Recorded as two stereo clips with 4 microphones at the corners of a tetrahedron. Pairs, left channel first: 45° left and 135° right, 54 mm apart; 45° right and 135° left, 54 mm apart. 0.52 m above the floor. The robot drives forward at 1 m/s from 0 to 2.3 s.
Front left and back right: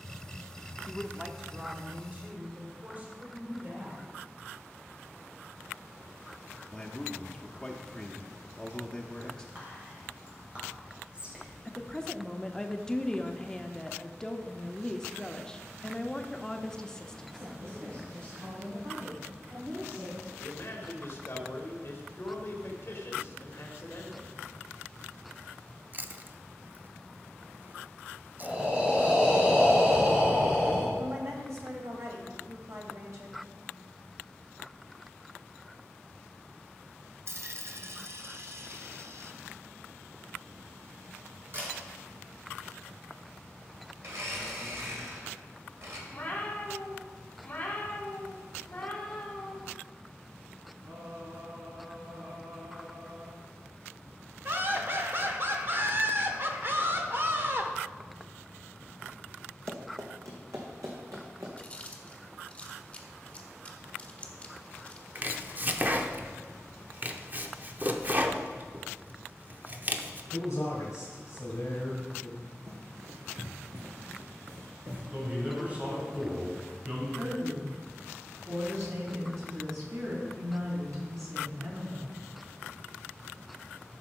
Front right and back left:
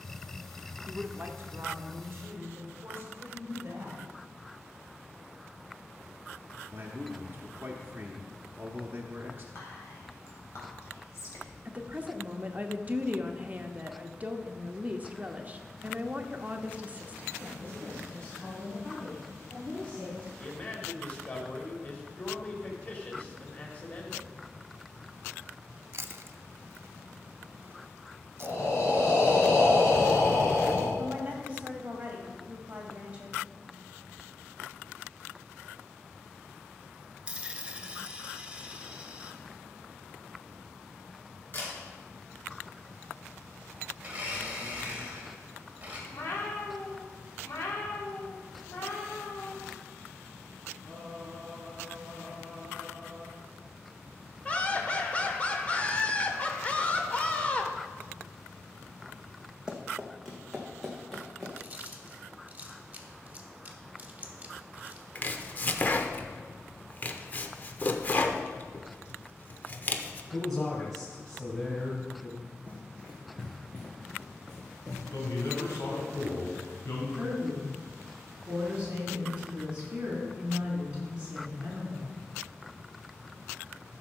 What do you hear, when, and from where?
0.9 s a woman speaking: 105° left, 0.7 m; by 4.0 s 170° left, 1.7 m
6.7 s a man speaking: 120° left, 0.9 m
9.6 s whispering: 70° right, 3.5 m
11.7 s a woman speaking: 110° left, 0.7 m
17.3 s a woman speaking: 110° right, 3.5 m
20.4 s a man speaking: 10° left, 2 m
25.9 s chewing: 175° left, 0.5 m
28.4 s breathing: 70° right, 3 m
31.0 s a woman speaking: 160° right, 2.5 m
37.3 s a dropped coin: 160° right, 0.9 m
41.5 s a camera shutter: 95° right, 4.5 m
44.0 s a blender: 165° right, 2 m
46.1 s a cat meowing: 20° right, 2.0 m
50.8 s singing: 115° right, 4.5 m
54.5 s laughter: 105° right, 1.3 m
59.7 s running footsteps: 150° right, 1.8 m; by 61.5 s 135° right, 3 m
61.6 s chewing: 95° left, 1.2 m
65.2 s chopping: 95° right, 0.7 m
70.3 s a man speaking: 25° left, 2 m
72.7 s running footsteps: 110° right, 1.9 m; by 75.0 s 125° right, 3.5 m
75.1 s a man speaking: 75° right, 3.5 m
77.2 s a woman speaking: 160° right, 3.5 m